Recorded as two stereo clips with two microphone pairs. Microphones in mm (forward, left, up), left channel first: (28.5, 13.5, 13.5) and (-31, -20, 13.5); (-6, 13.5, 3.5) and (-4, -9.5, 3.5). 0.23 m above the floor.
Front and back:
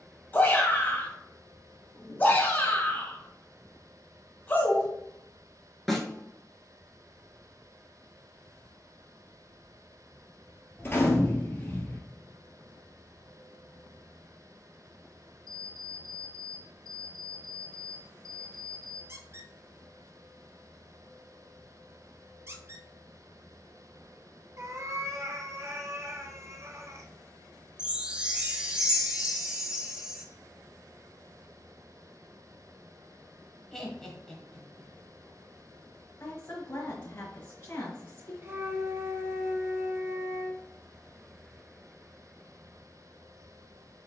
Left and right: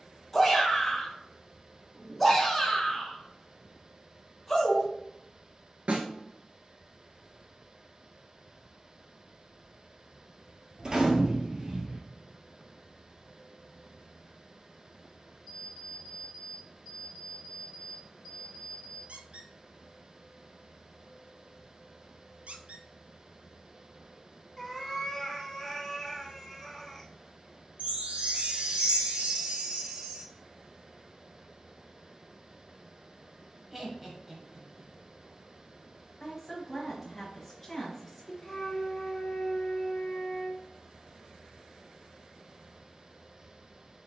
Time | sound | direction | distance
0.3 | a shout | 10° left | 1.7 m
5.9 | a snare drum | 55° right | 1.2 m
10.8 | a gunshot | 30° right | 1.3 m
15.5 | an alarm clock | 170° right | 2.0 m
19.1 | a squeak | 105° right | 0.7 m
24.6 | a cat meowing | straight behind | 0.8 m
27.8 | a chime | 75° right | 1.0 m
33.7 | laughter | 40° right | 1.1 m
36.2 | a woman speaking | 20° left | 1.1 m
38.4 | a flute | 160° left | 1.2 m